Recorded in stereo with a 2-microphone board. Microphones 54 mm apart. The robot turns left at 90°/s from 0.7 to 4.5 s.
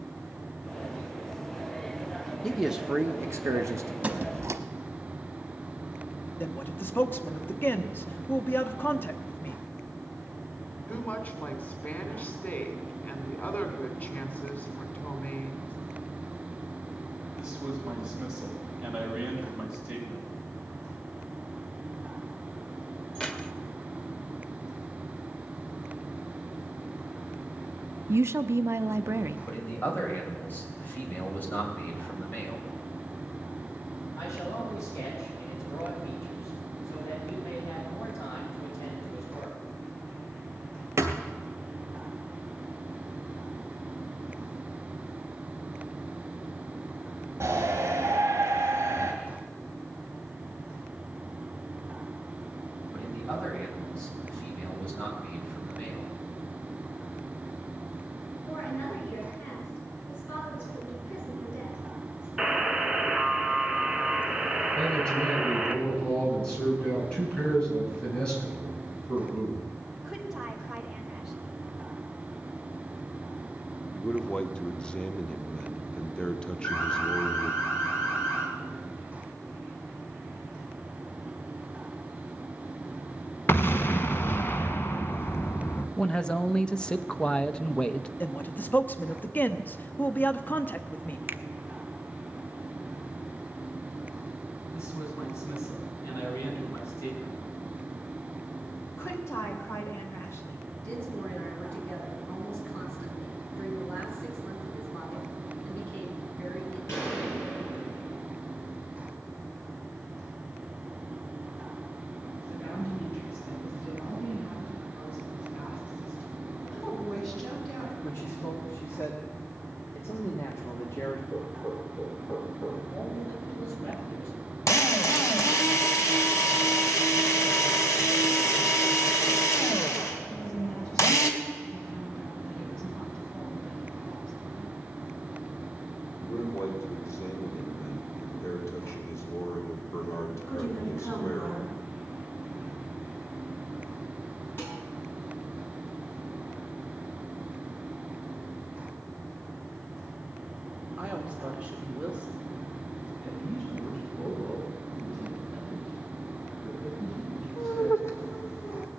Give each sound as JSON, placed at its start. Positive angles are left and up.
{"t": 2.4, "sound": "a man speaking", "azimuth_deg": 10, "distance_m": 1.0}
{"t": 4.0, "sound": "a squeak", "azimuth_deg": -35, "distance_m": 0.9}
{"t": 6.4, "sound": "a man speaking", "side_deg": 35, "distance_m": 0.9}
{"t": 10.9, "sound": "a woman speaking", "side_deg": 35, "distance_m": 2.5}
{"t": 17.4, "sound": "a man speaking", "side_deg": -15, "distance_m": 3.5}
{"t": 23.1, "sound": "keys jangling", "side_deg": 15, "distance_m": 1.0}
{"t": 28.1, "sound": "a woman speaking", "side_deg": -55, "distance_m": 0.6}
{"t": 29.5, "sound": "a man speaking", "side_deg": 35, "distance_m": 3.5}
{"t": 34.1, "sound": "a man speaking", "side_deg": 55, "distance_m": 4.5}
{"t": 41.0, "sound": "a thud", "side_deg": -55, "distance_m": 2.0}
{"t": 47.4, "sound": "a shout", "side_deg": -55, "distance_m": 2.0}
{"t": 52.9, "sound": "a man speaking", "side_deg": 25, "distance_m": 5.5}
{"t": 58.3, "sound": "a woman speaking", "side_deg": 40, "distance_m": 8.5}
{"t": 62.4, "sound": "a buzzer", "side_deg": -5, "distance_m": 1.4}
{"t": 64.8, "sound": "a man speaking", "side_deg": 20, "distance_m": 9.0}
{"t": 70.0, "sound": "a woman speaking", "side_deg": -5, "distance_m": 2.5}
{"t": 74.0, "sound": "a man speaking", "side_deg": 15, "distance_m": 0.8}
{"t": 76.6, "sound": "an alarm", "side_deg": 55, "distance_m": 7.5}
{"t": 83.5, "sound": "an explosion", "side_deg": 45, "distance_m": 1.0}
{"t": 86.0, "sound": "a man speaking", "side_deg": 15, "distance_m": 0.6}
{"t": 88.2, "sound": "a man speaking", "side_deg": 35, "distance_m": 0.8}
{"t": 91.3, "sound": "a finger snap", "side_deg": -35, "distance_m": 0.6}
{"t": 94.7, "sound": "a man speaking", "side_deg": 60, "distance_m": 7.0}
{"t": 99.0, "sound": "a woman speaking", "side_deg": 60, "distance_m": 3.0}
{"t": 100.8, "sound": "a woman speaking", "side_deg": 30, "distance_m": 7.0}
{"t": 106.9, "sound": "a gunshot", "side_deg": 60, "distance_m": 8.0}
{"t": 112.4, "sound": "a woman speaking", "side_deg": 45, "distance_m": 7.5}
{"t": 116.6, "sound": "a woman speaking", "side_deg": 15, "distance_m": 6.0}
{"t": 118.0, "sound": "a man speaking", "side_deg": 55, "distance_m": 1.7}
{"t": 121.3, "sound": "knocking", "side_deg": 25, "distance_m": 7.0}
{"t": 122.9, "sound": "a man speaking", "side_deg": 40, "distance_m": 9.5}
{"t": 124.7, "sound": "a drill", "side_deg": 75, "distance_m": 2.0}
{"t": 130.3, "sound": "a woman speaking", "side_deg": 20, "distance_m": 5.5}
{"t": 136.2, "sound": "a man speaking", "side_deg": 65, "distance_m": 2.5}
{"t": 140.5, "sound": "a woman speaking", "side_deg": 15, "distance_m": 7.0}
{"t": 144.6, "sound": "dishes clattering", "side_deg": 45, "distance_m": 5.5}
{"t": 151.0, "sound": "a woman speaking", "side_deg": -20, "distance_m": 1.9}
{"t": 153.2, "sound": "a man speaking", "side_deg": 15, "distance_m": 5.5}
{"t": 157.6, "sound": "laughter", "side_deg": 60, "distance_m": 2.0}